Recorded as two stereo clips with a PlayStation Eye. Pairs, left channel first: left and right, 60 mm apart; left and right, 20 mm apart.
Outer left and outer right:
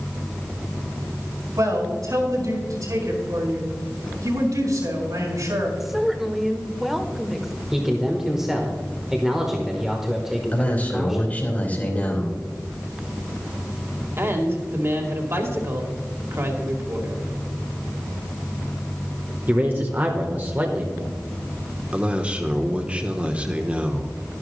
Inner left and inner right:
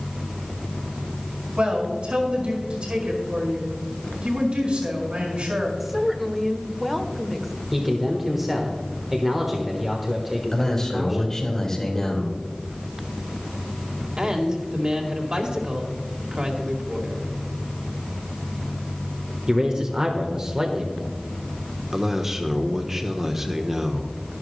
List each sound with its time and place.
1.6 s a man speaking: 75° right (ahead or behind), 5 m
5.8 s a woman speaking: 5° right (ahead or behind), 1.1 m
7.7 s a man speaking: 5° right (ahead or behind), 1.2 m
10.5 s a man speaking: 30° left (ahead or behind), 3 m
14.2 s a woman speaking: 45° right (ahead or behind), 2 m
19.5 s a man speaking: 35° right (ahead or behind), 1.2 m
21.9 s a man speaking: 20° right (ahead or behind), 1.0 m